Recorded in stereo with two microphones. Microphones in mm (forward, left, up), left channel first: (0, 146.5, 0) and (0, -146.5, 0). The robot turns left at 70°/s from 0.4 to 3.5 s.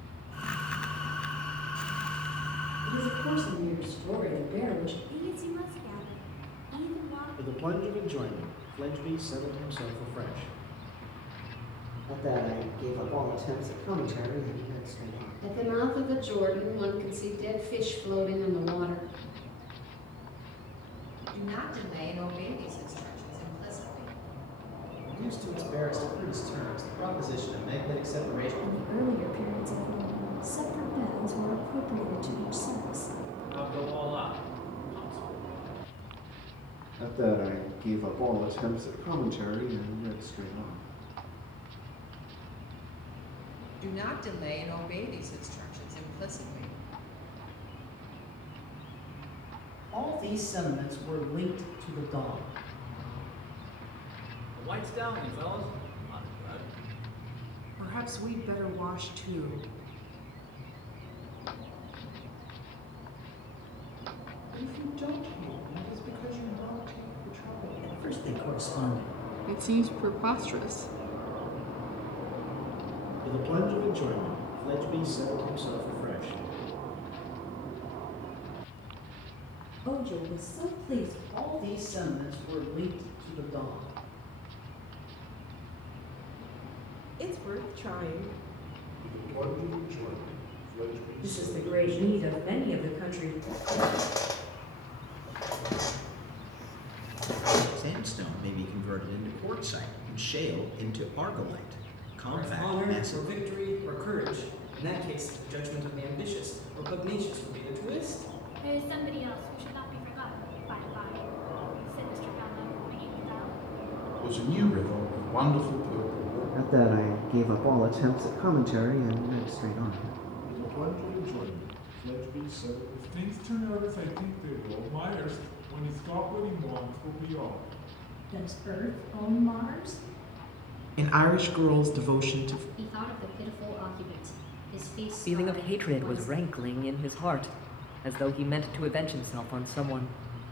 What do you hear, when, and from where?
2.9 s a woman speaking: 115° right, 4 m; by 4.9 s 160° right, 4 m
5.0 s a woman speaking: 60° right (ahead or behind), 1.4 m
7.4 s a man speaking: 5° right (ahead or behind), 1.5 m
12.1 s a man speaking: 40° right (ahead or behind), 4 m
15.4 s a woman speaking: 70° right (ahead or behind), 3.5 m
21.3 s a woman speaking: 85° right, 2.5 m
25.1 s a man speaking: 55° right (ahead or behind), 2.5 m
28.6 s a woman speaking: 40° right (ahead or behind), 2.0 m
33.5 s a man speaking: 15° right (ahead or behind), 1.9 m
37.0 s a man speaking: 30° right (ahead or behind), 1.7 m
43.8 s a woman speaking: 30° left (ahead or behind), 1.3 m
49.9 s a man speaking: 10° right (ahead or behind), 3.5 m
54.6 s a man speaking: 40° right (ahead or behind), 2.0 m
57.8 s a woman speaking: 75° right (ahead or behind), 0.9 m
64.5 s a woman speaking: 75° right (ahead or behind), 3.5 m
67.8 s a man speaking: 55° left (ahead or behind), 1.5 m
69.5 s a woman speaking: 70° right (ahead or behind), 0.5 m
73.2 s a man speaking: 85° right, 2.5 m
79.8 s a woman speaking: 10° left (ahead or behind), 2.5 m
81.3 s a man speaking: 40° right (ahead or behind), 3.5 m
87.2 s a woman speaking: 15° right (ahead or behind), 1.4 m
89.0 s a man speaking: 80° right, 3.5 m
91.2 s a woman speaking: 10° right (ahead or behind), 1.9 m
93.4 s a squeak: 10° left (ahead or behind), 0.7 m
97.8 s a man speaking: 50° right (ahead or behind), 1.0 m
102.3 s a man speaking: 55° right (ahead or behind), 2.5 m
108.6 s a woman speaking: 65° right (ahead or behind), 1.4 m
114.2 s a man speaking: 5° left (ahead or behind), 2.0 m
116.5 s a man speaking: 55° right (ahead or behind), 0.5 m
120.5 s a man speaking: 75° right (ahead or behind), 2.5 m
122.9 s a man speaking: 20° right (ahead or behind), 2 m
128.3 s a woman speaking: 15° left (ahead or behind), 2 m
131.0 s a woman speaking: 70° right (ahead or behind), 0.8 m
132.8 s a woman speaking: 50° right (ahead or behind), 2.0 m
135.3 s a man speaking: 5° left (ahead or behind), 0.6 m